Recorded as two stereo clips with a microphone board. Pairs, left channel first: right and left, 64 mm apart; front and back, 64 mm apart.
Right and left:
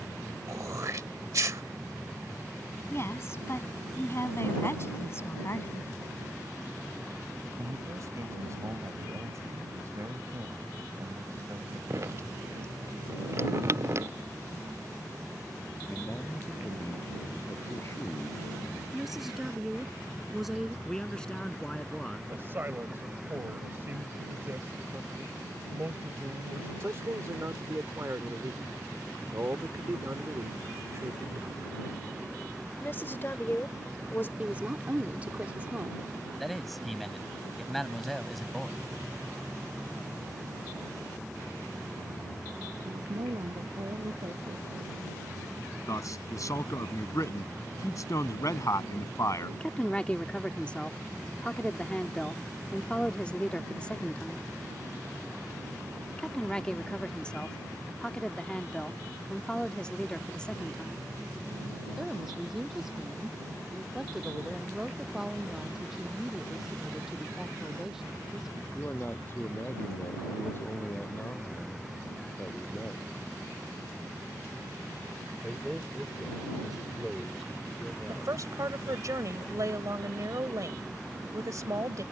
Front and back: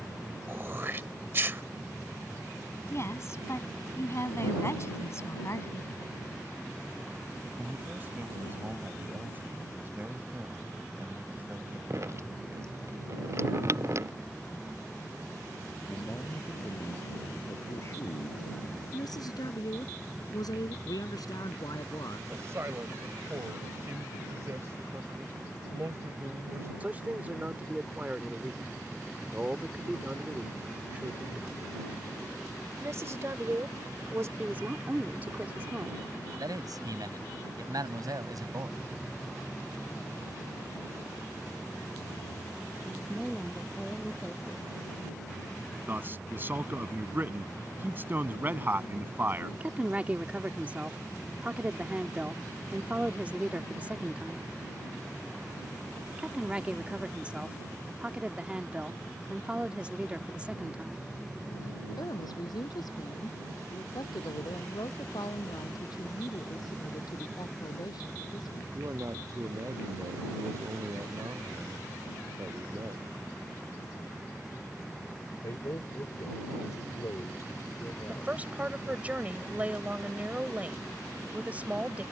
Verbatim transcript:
Yes, but you have a relatively small garden. My first was a small backyard. It was very fun, but not very productive. Mine was a tomato, a few shrubs. missus W was a. We understand why it was. A silence of horror seemed to possess the company. Most of whom were Such things are not to be acquired in a week. All that could be done in a week should be done. missus W was. He was not only to quit his home. That is, Nina, if Mademoiselle is aboard. No longer thoroughly thirsty. Thus, the Salka of New Britain, heatstones red-hot in the fire. Captain Raggy recovered himself, pocketed the handbill, and followed his leader for the second time. Captain Raggy recovered himself, pocketed the handbill, and followed his leader for the second time. Graham was resumed his pen, reflected a little, and wrote the following lines, which he immediately submitted to the approbation of the policeman. You are not to imagine that it was only at Nauheim that we met. As both looked up and disclosed their The first part of her journey lay along a narrow lane, with a small ditch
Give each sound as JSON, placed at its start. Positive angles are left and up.
{"t": 0.5, "sound": "throat clearing", "azimuth_deg": 125}
{"t": 2.9, "sound": "a woman speaking", "azimuth_deg": -45}
{"t": 7.6, "sound": "a man speaking", "azimuth_deg": 125}
{"t": 11.9, "sound": "dripping", "azimuth_deg": 135}
{"t": 15.9, "sound": "a man speaking", "azimuth_deg": -45}
{"t": 18.9, "sound": "a woman speaking", "azimuth_deg": 5}
{"t": 20.9, "sound": "a man speaking", "azimuth_deg": -10}
{"t": 22.3, "sound": "a man speaking", "azimuth_deg": 140}
{"t": 26.8, "sound": "a man speaking", "azimuth_deg": 125}
{"t": 32.8, "sound": "a woman speaking", "azimuth_deg": -140}
{"t": 34.4, "sound": "a woman speaking", "azimuth_deg": 140}
{"t": 36.4, "sound": "a man speaking", "azimuth_deg": 180}
{"t": 42.8, "sound": "a woman speaking", "azimuth_deg": 90}
{"t": 45.9, "sound": "a man speaking", "azimuth_deg": -120}
{"t": 49.6, "sound": "a woman speaking", "azimuth_deg": -140}
{"t": 56.2, "sound": "a woman speaking", "azimuth_deg": -140}
{"t": 62.0, "sound": "a woman speaking", "azimuth_deg": 5}
{"t": 68.7, "sound": "a man speaking", "azimuth_deg": -145}
{"t": 75.4, "sound": "a man speaking", "azimuth_deg": 5}
{"t": 78.1, "sound": "a woman speaking", "azimuth_deg": 115}